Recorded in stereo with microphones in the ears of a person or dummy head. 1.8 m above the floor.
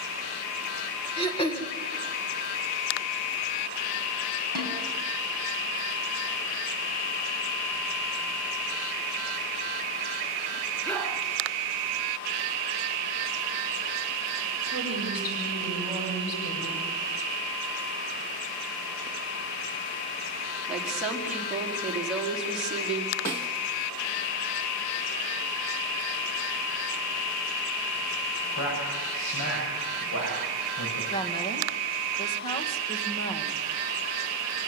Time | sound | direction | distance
1.2 | throat clearing | 25° left (ahead or behind) | 1.7 m
4.5 | a snare drum | 75° left (ahead or behind) | 7.5 m
10.8 | a dog barking | 10° left (ahead or behind) | 4 m
14.7 | a woman speaking | 45° left (ahead or behind) | 8.5 m
20.7 | a woman speaking | 5° right (ahead or behind) | 4.5 m
23.2 | a snare drum | 10° left (ahead or behind) | 1.2 m
28.5 | a man speaking | 80° left | 7.5 m
31.1 | a woman speaking | 25° left (ahead or behind) | 2.5 m